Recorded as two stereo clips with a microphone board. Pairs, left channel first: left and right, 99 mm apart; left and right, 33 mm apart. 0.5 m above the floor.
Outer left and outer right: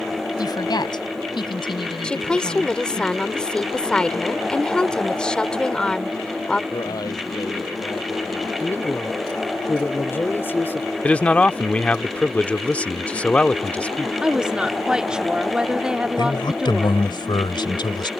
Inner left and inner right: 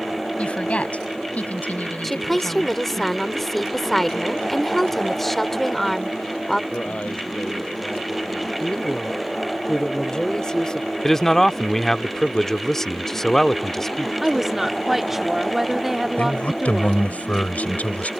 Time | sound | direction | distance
0.4 | a woman speaking | 45° left (ahead or behind) | ?
2.0 | a woman speaking | 10° left (ahead or behind) | ?
6.7 | a man speaking | 45° left (ahead or behind) | ?
8.6 | a man speaking | 25° left (ahead or behind) | ?
11.0 | a man speaking | 15° left (ahead or behind) | ?
14.2 | a woman speaking | 10° right (ahead or behind) | ?
16.2 | a man speaking | 55° left (ahead or behind) | ?